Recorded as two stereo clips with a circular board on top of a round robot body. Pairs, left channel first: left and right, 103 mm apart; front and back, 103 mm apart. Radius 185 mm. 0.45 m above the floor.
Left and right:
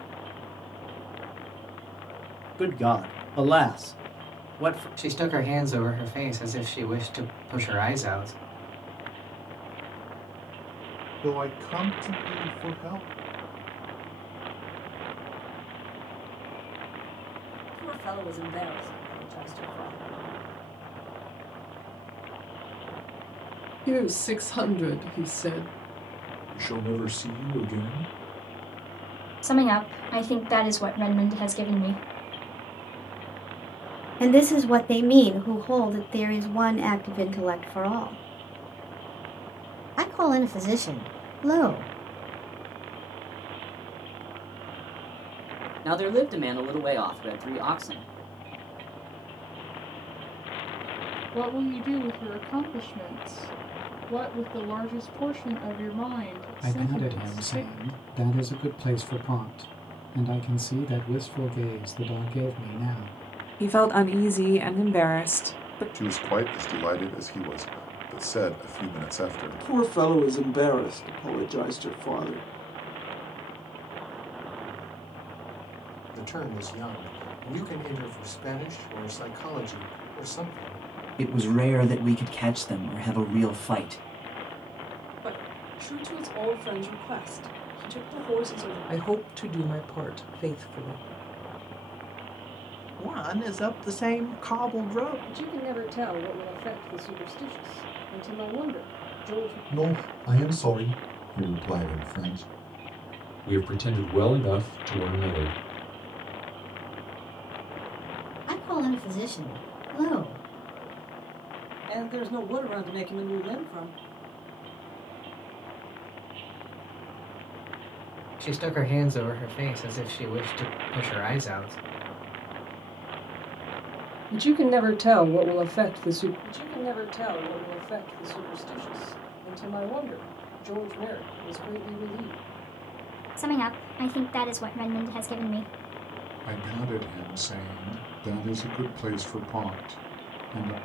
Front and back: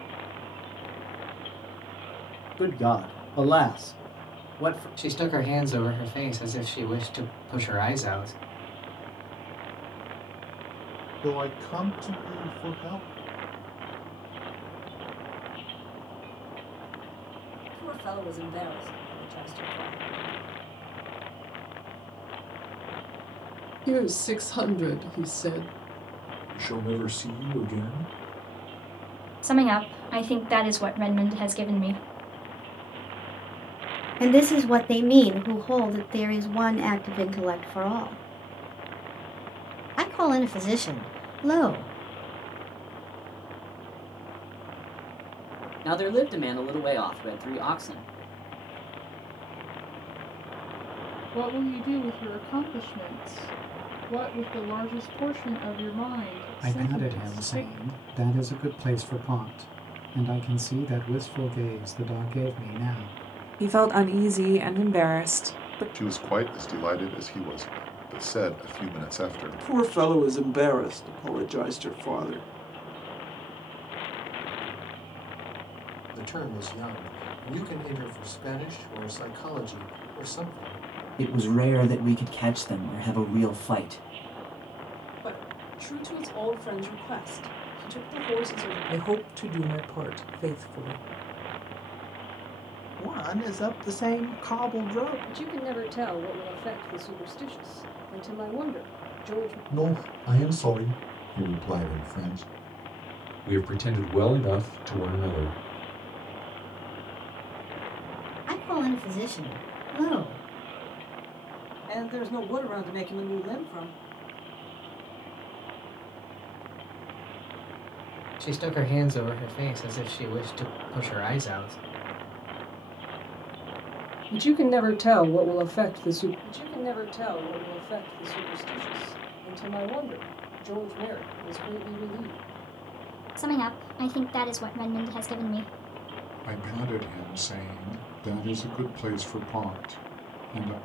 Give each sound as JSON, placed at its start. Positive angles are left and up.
{"t": 2.6, "sound": "a man speaking", "azimuth_deg": 0, "distance_m": 1.4}
{"t": 5.0, "sound": "a man speaking", "azimuth_deg": -30, "distance_m": 1.7}
{"t": 11.2, "sound": "a man speaking", "azimuth_deg": -30, "distance_m": 1.0}
{"t": 17.7, "sound": "a woman speaking", "azimuth_deg": 40, "distance_m": 1.9}
{"t": 23.9, "sound": "a woman speaking", "azimuth_deg": 25, "distance_m": 1.8}
{"t": 26.5, "sound": "a man speaking", "azimuth_deg": 50, "distance_m": 1.8}
{"t": 29.4, "sound": "a woman speaking", "azimuth_deg": 110, "distance_m": 1.5}
{"t": 34.2, "sound": "a woman speaking", "azimuth_deg": 50, "distance_m": 1.0}
{"t": 40.0, "sound": "a woman speaking", "azimuth_deg": -80, "distance_m": 0.9}
{"t": 45.8, "sound": "a man speaking", "azimuth_deg": -45, "distance_m": 1.1}
{"t": 51.3, "sound": "a woman speaking", "azimuth_deg": 15, "distance_m": 1.2}
{"t": 56.6, "sound": "a man speaking", "azimuth_deg": 120, "distance_m": 1.6}
{"t": 63.6, "sound": "a woman speaking", "azimuth_deg": 140, "distance_m": 0.7}
{"t": 66.0, "sound": "a man speaking", "azimuth_deg": 65, "distance_m": 0.9}
{"t": 69.5, "sound": "a woman speaking", "azimuth_deg": 95, "distance_m": 1.2}
{"t": 76.1, "sound": "a man speaking", "azimuth_deg": 40, "distance_m": 1.6}
{"t": 81.2, "sound": "a man speaking", "azimuth_deg": 10, "distance_m": 1.4}
{"t": 85.2, "sound": "a woman speaking", "azimuth_deg": -45, "distance_m": 1.6}
{"t": 88.9, "sound": "a woman speaking", "azimuth_deg": 155, "distance_m": 0.9}
{"t": 93.0, "sound": "a woman speaking", "azimuth_deg": 10, "distance_m": 1.0}
{"t": 95.3, "sound": "a woman speaking", "azimuth_deg": -90, "distance_m": 1.0}
{"t": 99.7, "sound": "a man speaking", "azimuth_deg": 45, "distance_m": 1.7}
{"t": 103.5, "sound": "a man speaking", "azimuth_deg": 50, "distance_m": 1.7}
{"t": 108.5, "sound": "a woman speaking", "azimuth_deg": 65, "distance_m": 1.4}
{"t": 111.9, "sound": "a man speaking", "azimuth_deg": -50, "distance_m": 1.6}
{"t": 118.4, "sound": "a man speaking", "azimuth_deg": 20, "distance_m": 1.5}
{"t": 124.3, "sound": "a woman speaking", "azimuth_deg": -45, "distance_m": 1.2}
{"t": 126.4, "sound": "a woman speaking", "azimuth_deg": 45, "distance_m": 2.0}
{"t": 133.4, "sound": "a woman speaking", "azimuth_deg": 30, "distance_m": 0.9}
{"t": 136.4, "sound": "a man speaking", "azimuth_deg": -45, "distance_m": 1.9}